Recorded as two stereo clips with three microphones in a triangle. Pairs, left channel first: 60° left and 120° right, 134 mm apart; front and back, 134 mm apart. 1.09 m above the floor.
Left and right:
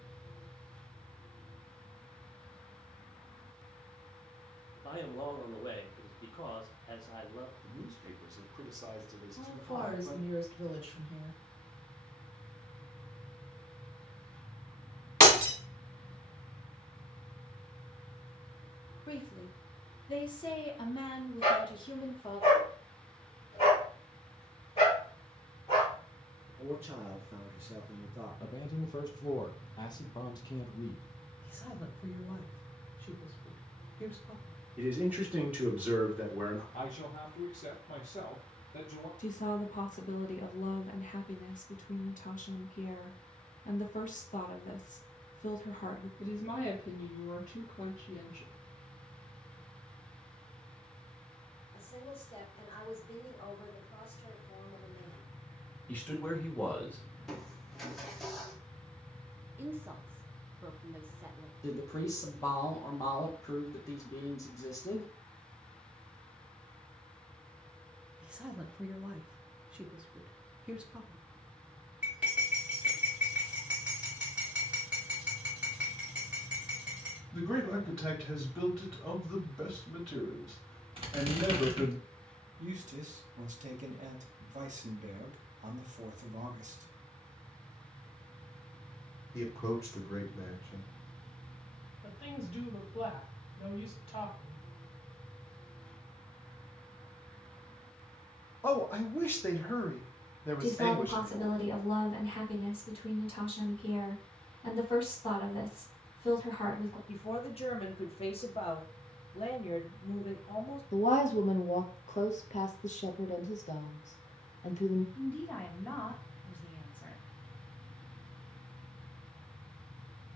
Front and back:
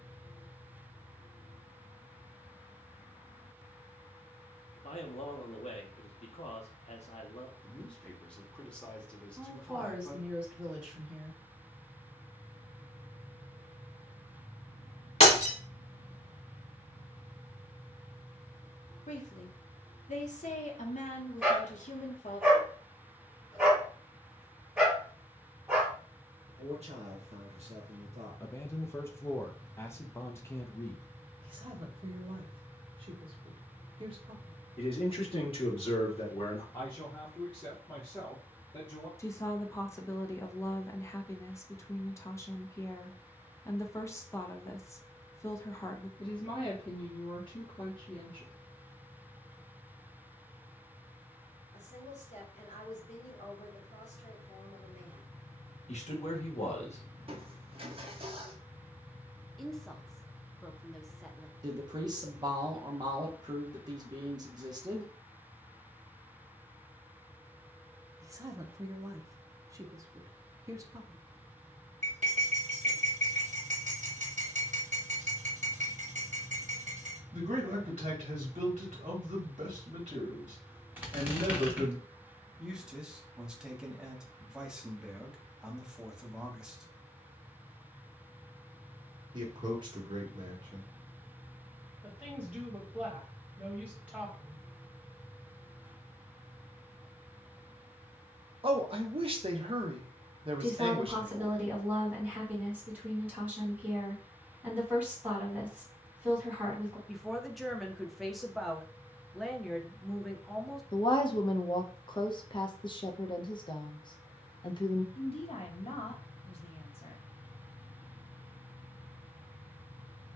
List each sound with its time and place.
4.8 s a man speaking: 10° left, 0.8 m
7.6 s a man speaking: 75° right, 0.8 m
9.4 s a woman speaking: 100° left, 1.7 m
15.2 s breaking glass: 5° right, 1.5 m
19.1 s a woman speaking: 10° left, 0.9 m
21.4 s a dog barking: 95° left, 1.8 m
26.5 s a man speaking: 170° left, 0.9 m
28.4 s a man speaking: 55° left, 0.6 m
31.4 s a woman speaking: 135° left, 1.1 m
34.8 s a man speaking: 40° right, 0.7 m
36.7 s a man speaking: 70° left, 0.9 m
39.2 s a woman speaking: 70° left, 0.5 m
46.2 s a woman speaking: 50° left, 0.8 m
51.7 s a woman speaking: 20° left, 1.2 m
55.9 s a man speaking: 15° right, 0.9 m
57.2 s crushing: 150° left, 0.7 m
59.6 s a woman speaking: 85° right, 0.5 m
61.6 s a woman speaking: 125° left, 0.8 m
68.2 s a woman speaking: 170° left, 0.5 m
72.0 s cutlery clinking: 160° left, 1.2 m
77.3 s a man speaking: 150° left, 1.4 m
81.0 s a squeak: 105° right, 0.8 m
82.6 s a man speaking: 95° right, 0.8 m
89.3 s a man speaking: 125° left, 1.2 m
92.0 s a woman speaking: 100° left, 1.6 m
98.6 s a man speaking: 135° left, 0.7 m
100.6 s a woman speaking: 105° left, 1.7 m
107.1 s a woman speaking: 90° left, 0.7 m
110.9 s a woman speaking: 50° left, 0.6 m
115.2 s a woman speaking: 15° right, 0.9 m